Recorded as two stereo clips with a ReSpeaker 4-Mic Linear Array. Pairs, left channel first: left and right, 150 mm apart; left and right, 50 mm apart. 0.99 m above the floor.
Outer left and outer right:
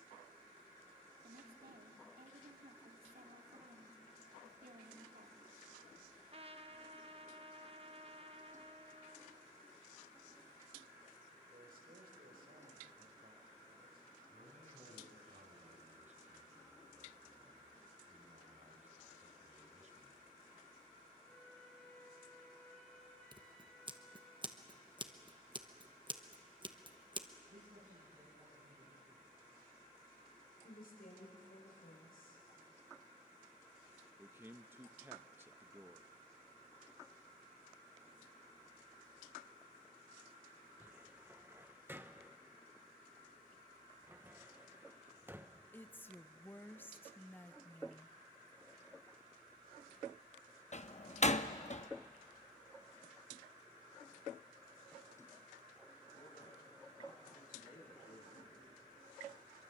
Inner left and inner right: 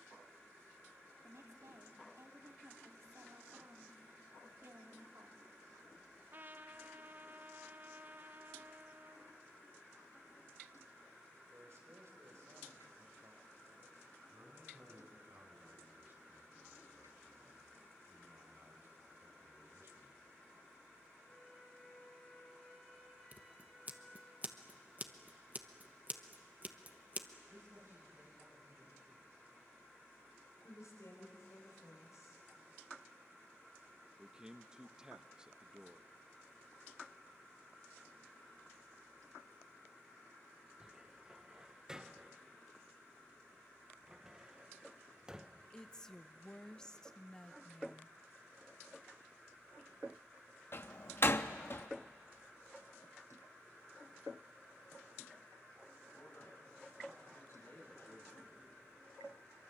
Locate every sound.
1.2 s a woman speaking: 80° right, 2 m
6.3 s a trumpet: 40° right (ahead or behind), 0.7 m
11.5 s a man speaking: 75° right (ahead or behind), 4.5 m
14.3 s a man speaking: 55° right (ahead or behind), 4.5 m
21.3 s a flute: 5° left (ahead or behind), 5.5 m
23.3 s scissors: 30° right (ahead or behind), 1.0 m
27.5 s a man speaking: 85° right, 7 m
30.6 s a woman speaking: 80° left, 4.5 m
34.2 s a man speaking: 15° right (ahead or behind), 0.7 m
40.8 s a cupboard door: 15° right (ahead or behind), 0.9 m
45.7 s a woman speaking: 15° left (ahead or behind), 0.8 m
50.7 s a door slam: 50° left (ahead or behind), 0.7 m
56.1 s a man speaking: 65° left (ahead or behind), 9 m